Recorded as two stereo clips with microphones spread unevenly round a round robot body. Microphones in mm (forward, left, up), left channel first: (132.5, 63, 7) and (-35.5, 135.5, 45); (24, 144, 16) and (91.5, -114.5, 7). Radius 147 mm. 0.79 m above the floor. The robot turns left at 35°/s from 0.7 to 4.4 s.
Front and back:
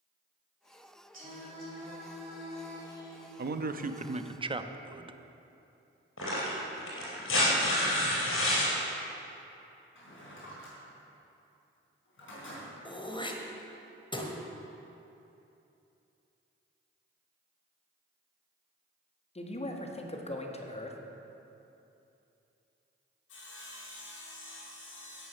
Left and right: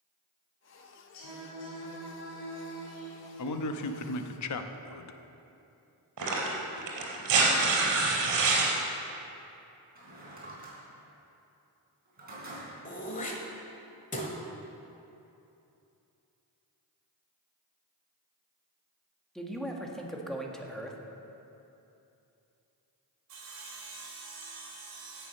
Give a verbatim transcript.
I wonder if you could make a chat work. Did you ever think of going to Earth?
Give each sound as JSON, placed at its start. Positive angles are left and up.
{"t": 1.1, "sound": "singing", "azimuth_deg": 115, "distance_m": 4.0}
{"t": 3.4, "sound": "a man speaking", "azimuth_deg": 125, "distance_m": 0.8}
{"t": 6.2, "sound": "tearing paper", "azimuth_deg": -70, "distance_m": 3.0}
{"t": 9.9, "sound": "a drawer", "azimuth_deg": -20, "distance_m": 4.5}
{"t": 12.8, "sound": "throat clearing", "azimuth_deg": 45, "distance_m": 1.7}
{"t": 19.4, "sound": "a man speaking", "azimuth_deg": 15, "distance_m": 1.6}
{"t": 23.3, "sound": "sawing", "azimuth_deg": -50, "distance_m": 3.0}